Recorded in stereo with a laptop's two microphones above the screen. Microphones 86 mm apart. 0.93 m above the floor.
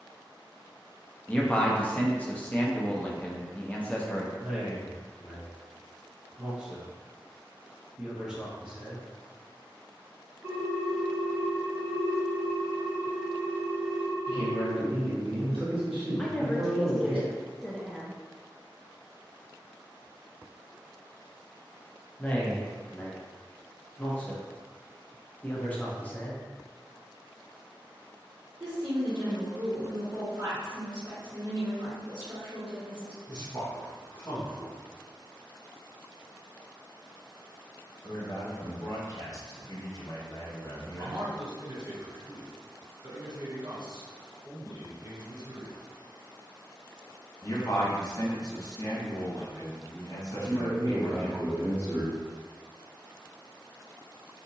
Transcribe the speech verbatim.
Nearby, descendants of Samuel Lincoln, the ancestor of Clay, also. The others off his head. I never tasted it, said Anne. Nay, nay, not so. The others off his head. This seems a general rule in the whole class in respect to many remarkable structural differences. It's far. Come. We're about from the broadcast. We need to write diagrams. The heart was imitated. But imitating us only in history. Nearby, descendants of Samuel Lincoln, the ancestor of Abraham, was answered.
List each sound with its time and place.
1.3 s a man speaking: 15° left (ahead or behind), 0.6 m
4.4 s a man speaking: 10° right (ahead or behind), 0.5 m
10.4 s a ringtone: 40° right (ahead or behind), 1.6 m
14.3 s a man speaking: 80° right, 1.4 m
16.2 s a woman speaking: centre (ahead or behind), 0.6 m
22.2 s a man speaking: 15° left (ahead or behind), 0.7 m
28.6 s a woman speaking: 45° right (ahead or behind), 1.7 m
33.3 s a man speaking: 25° left (ahead or behind), 1.3 m
38.0 s a man speaking: 40° left (ahead or behind), 1.1 m
41.0 s a man speaking: 50° right (ahead or behind), 1.9 m
47.4 s a man speaking: 45° left (ahead or behind), 1.1 m
50.3 s a man speaking: 35° right (ahead or behind), 1.0 m